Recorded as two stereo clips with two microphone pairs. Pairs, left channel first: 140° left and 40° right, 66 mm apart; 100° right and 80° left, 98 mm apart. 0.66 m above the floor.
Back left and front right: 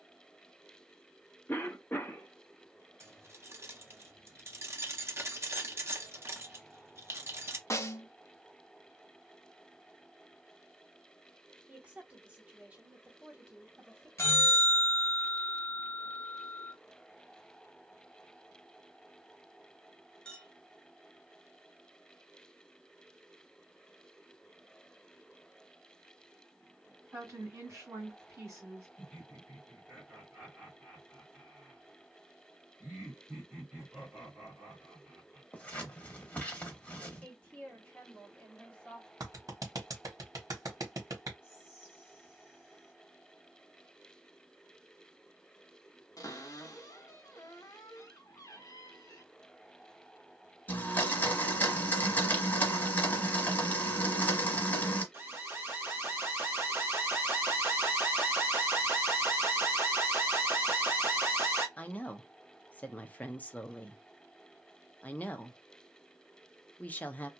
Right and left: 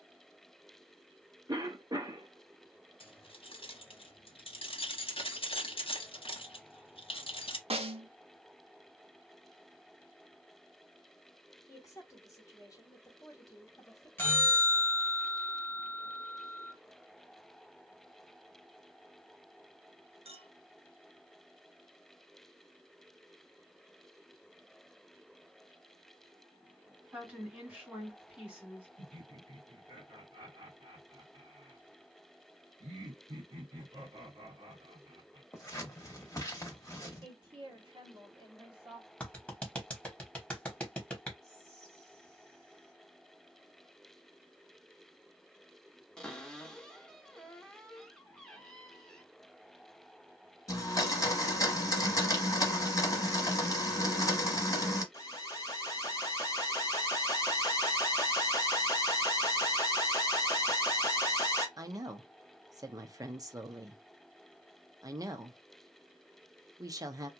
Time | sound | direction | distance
1.5 | a cough | 105° left | 0.6 m
3.0 | keys jangling | 85° right | 0.7 m
7.7 | a snare drum | 95° left | 0.6 m
11.7 | a woman speaking | 90° right | 1.2 m
14.2 | a bell | 170° right | 0.9 m
20.2 | a clink | 70° left | 0.6 m
27.1 | a woman speaking | 5° left | 1.8 m
29.0 | laughter | 30° left | 1.6 m
35.5 | scissors | 155° right | 1.0 m
37.2 | a woman speaking | 75° left | 1.7 m
39.2 | a clap | 25° right | 1.2 m
41.4 | whispering | 30° left | 1.8 m
46.2 | a cupboard door | 175° left | 0.7 m
50.7 | a blender | 155° right | 1.0 m
55.1 | an alarm | 75° right | 1.3 m
61.8 | a woman speaking | 95° left | 0.6 m